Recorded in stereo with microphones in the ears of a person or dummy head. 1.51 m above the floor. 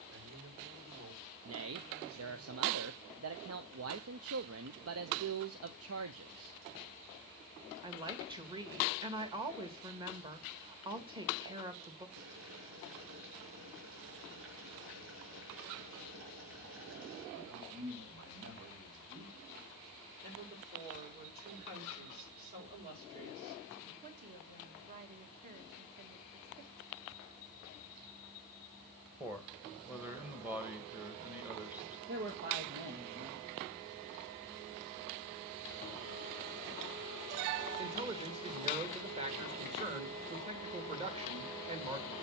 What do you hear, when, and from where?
0.1 s a man speaking: 30° right (ahead or behind), 5.5 m
1.4 s a man speaking: 70° right (ahead or behind), 0.8 m
7.8 s a woman speaking: 20° right (ahead or behind), 1.7 m
12.2 s boiling: 75° right (ahead or behind), 5.5 m
17.4 s a man speaking: 85° right, 5.5 m
20.2 s a woman speaking: 40° right (ahead or behind), 6.5 m
24.0 s a woman speaking: 40° right (ahead or behind), 1.9 m
29.2 s a man speaking: 5° right (ahead or behind), 1.2 m
32.1 s a man speaking: 60° right (ahead or behind), 1.6 m
37.8 s a man speaking: 30° right (ahead or behind), 2 m